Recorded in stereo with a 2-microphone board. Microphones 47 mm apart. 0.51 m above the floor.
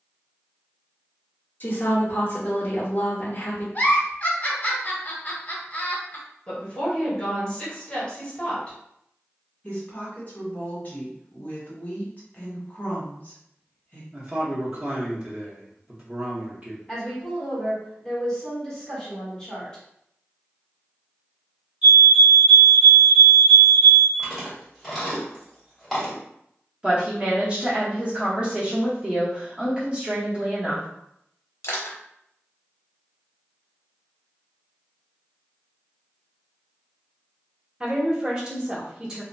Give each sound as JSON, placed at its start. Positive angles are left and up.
{"t": 1.6, "sound": "a woman speaking", "side_deg": 45, "distance_m": 0.8}
{"t": 3.8, "sound": "a giggle", "side_deg": 40, "distance_m": 0.7}
{"t": 6.5, "sound": "a woman speaking", "side_deg": 20, "distance_m": 1.3}
{"t": 9.6, "sound": "a woman speaking", "side_deg": 35, "distance_m": 1.5}
{"t": 14.1, "sound": "a man speaking", "side_deg": -25, "distance_m": 0.8}
{"t": 16.9, "sound": "a woman speaking", "side_deg": 15, "distance_m": 1.3}
{"t": 21.8, "sound": "a fire alarm", "side_deg": -15, "distance_m": 1.6}
{"t": 24.2, "sound": "chewing", "side_deg": 0, "distance_m": 1.5}
{"t": 26.8, "sound": "a woman speaking", "side_deg": -20, "distance_m": 0.9}
{"t": 31.6, "sound": "crushing", "side_deg": 70, "distance_m": 0.8}
{"t": 37.8, "sound": "a woman speaking", "side_deg": -10, "distance_m": 1.0}